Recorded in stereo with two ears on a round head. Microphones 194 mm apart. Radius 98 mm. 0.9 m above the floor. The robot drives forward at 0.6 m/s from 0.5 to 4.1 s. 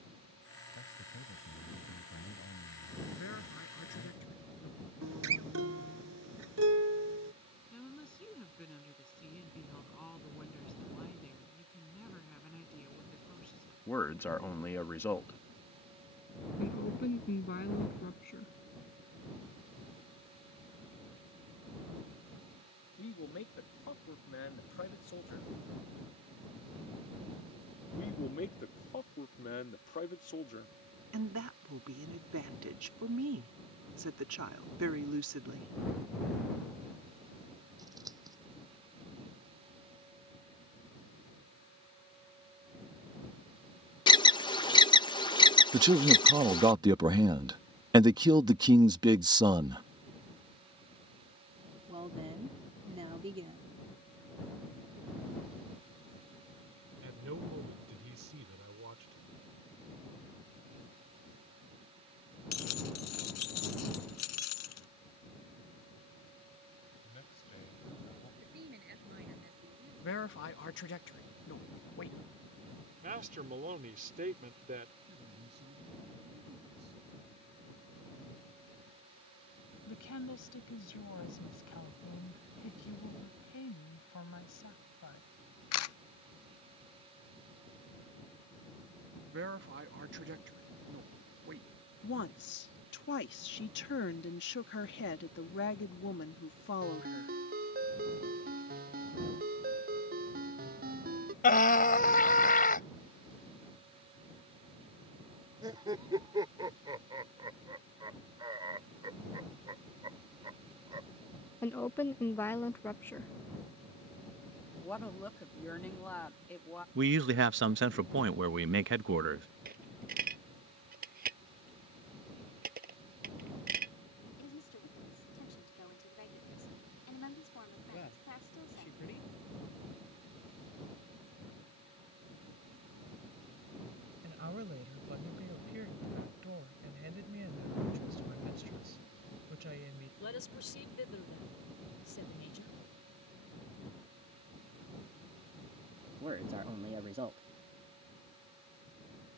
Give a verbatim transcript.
That's the cable symbol you're looking for. I need only one. Verify our trajectory. Now, unless you have been under the sea and beheld all the wonders that lie there, you can never have an idea what the coast is like. Words are only a result. An open and violent rupture. We will make the Clockwork Man the private soldier. We will make the Clockwork Man the private soldier. And that will be an advantage for me, said the child very lucidly. The children of Connell got the upper hand, and they killed the king's big son. Well then, now begin. At no moment did he see that I watched him. Next day, the theme in F minor has been verify our trajectory. No, wait. Master Maloney's statement that the candlestick is yours, Miss Calhoun, if you will repay me for my sacrifice. Verify our trajectory. No, wait. Once, twice, she turned and shook her head at the ragged woman who followed her. An open and violent rupture. What a look of yearning love it was. We usually have some central point where we make headquarters. It is Mister Wickham's intention to go into the regulars, and among his former friends, yeah. Claire still said. Is she pretty? An hour later, Bunderby appeared at the back door and handed me a note addressed to my mistress, which I immediately. Let us proceed thither, then, said the Major. Words are only a result.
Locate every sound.
0.8 s a man speaking: 70° left (ahead or behind); by 4.2 s 55° left (ahead or behind)
3.2 s a man speaking: 80° left; by 4.8 s 75° left (ahead or behind)
5.0 s a guitar: 70° right (ahead or behind)
7.7 s a woman speaking: 5° left (ahead or behind)
13.9 s a man speaking: 10° left (ahead or behind)
16.6 s a woman speaking: 45° left (ahead or behind)
23.0 s a man speaking: 65° left (ahead or behind)
28.0 s a man speaking: 35° left (ahead or behind)
31.1 s a woman speaking: 75° right (ahead or behind)
37.8 s scissors: 20° right (ahead or behind)
44.1 s an alarm: 20° left (ahead or behind)
45.7 s a man speaking: 20° right (ahead or behind)
51.9 s a woman speaking: 25° right (ahead or behind)
57.0 s a man speaking: 70° right (ahead or behind)
62.5 s keys jangling: 75° left (ahead or behind)
67.0 s a man speaking: 25° left (ahead or behind)
68.4 s a woman speaking: 50° right (ahead or behind)
70.0 s a man speaking: 60° left (ahead or behind)
73.0 s a man speaking: 40° right (ahead or behind)
75.1 s a man speaking: 55° right (ahead or behind)
79.9 s a woman speaking: 85° left
85.7 s a camera shutter: 80° left
89.3 s a man speaking: 55° right (ahead or behind)
92.0 s a woman speaking: 50° left (ahead or behind)
96.8 s a ringtone: 45° right (ahead or behind)
101.4 s a scream: 40° left (ahead or behind)
105.6 s laughter: 20° right (ahead or behind)
111.6 s a woman speaking: 10° left (ahead or behind)
114.8 s a woman speaking: 10° left (ahead or behind)
117.0 s a man speaking: 55° right (ahead or behind)
119.7 s a dropped coin: 45° right (ahead or behind)
124.4 s a woman speaking: 75° left (ahead or behind)
127.9 s a man speaking: 50° left (ahead or behind)
134.2 s a woman speaking: 45° right (ahead or behind)
140.2 s a woman speaking: 75° left (ahead or behind)
146.2 s a man speaking: 25° right (ahead or behind)